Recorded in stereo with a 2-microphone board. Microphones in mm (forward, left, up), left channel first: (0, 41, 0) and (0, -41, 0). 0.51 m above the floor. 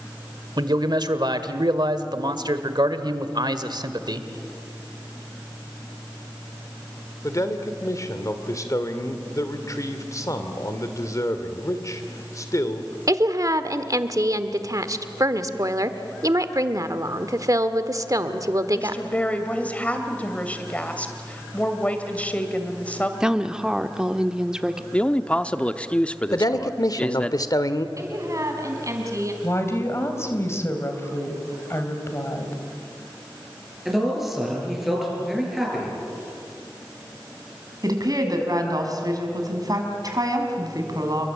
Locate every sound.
0.6 s a man speaking: 60° right (ahead or behind), 1.5 m
7.2 s a man speaking: 40° left (ahead or behind), 1.9 m
13.1 s a woman speaking: 45° right (ahead or behind), 1.3 m
18.8 s a woman speaking: 20° left (ahead or behind), 2.5 m
23.2 s a woman speaking: 10° right (ahead or behind), 1.0 m
24.9 s a man speaking: 15° left (ahead or behind), 0.7 m
26.3 s a man speaking: 50° left (ahead or behind), 1.2 m
28.0 s a woman speaking: 40° right (ahead or behind), 4 m
29.4 s a woman speaking: 30° left (ahead or behind), 3 m
33.9 s a man speaking: 5° right (ahead or behind), 8 m
37.8 s a woman speaking: 50° right (ahead or behind), 4 m